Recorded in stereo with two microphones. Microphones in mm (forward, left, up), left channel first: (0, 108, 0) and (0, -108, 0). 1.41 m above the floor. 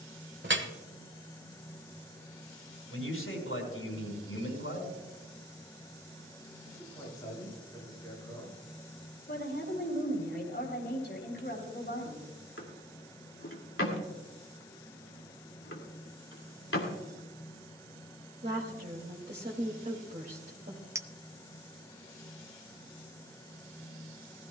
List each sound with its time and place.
0.4 s dripping: 60° right (ahead or behind), 1.3 m
2.9 s a man speaking: 80° left, 5.5 m
6.7 s a man speaking: 15° left (ahead or behind), 8 m
9.3 s a woman speaking: 55° left (ahead or behind), 3.5 m
12.6 s a drawer: 75° left (ahead or behind), 2 m
18.4 s a woman speaking: 40° right (ahead or behind), 2 m
20.9 s a clink: 15° right (ahead or behind), 0.5 m